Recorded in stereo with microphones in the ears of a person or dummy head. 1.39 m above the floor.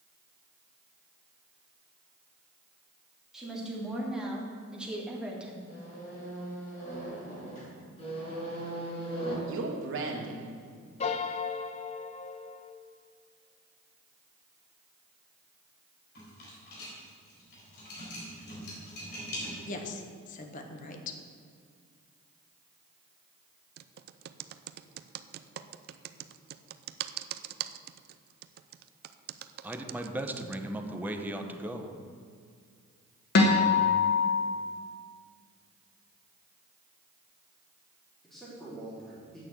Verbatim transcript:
She must do more now than she had ever attempted. You're Brandy. Yes, said Button-Bright. I did my best to bring him up the way he ought to go. Except for Walter. He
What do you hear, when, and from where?
3.3 s a woman speaking: centre (ahead or behind), 3.5 m; by 5.6 s 5° right (ahead or behind), 1.9 m
5.7 s a squeak: 50° left (ahead or behind), 3.5 m
8.0 s a squeak: 35° left (ahead or behind), 4 m
9.5 s a man speaking: 75° right (ahead or behind), 2 m
11.0 s a piano: 40° left (ahead or behind), 0.8 m
16.1 s a rattle: 65° left (ahead or behind), 4.5 m
19.7 s a woman speaking: 45° left (ahead or behind), 1.4 m
23.8 s typing on a keyboard: 50° right (ahead or behind), 0.5 m
29.6 s a man speaking: 10° right (ahead or behind), 1.0 m
33.4 s a guitar: 55° left (ahead or behind), 1.3 m
38.2 s a man speaking: 5° left (ahead or behind), 3.5 m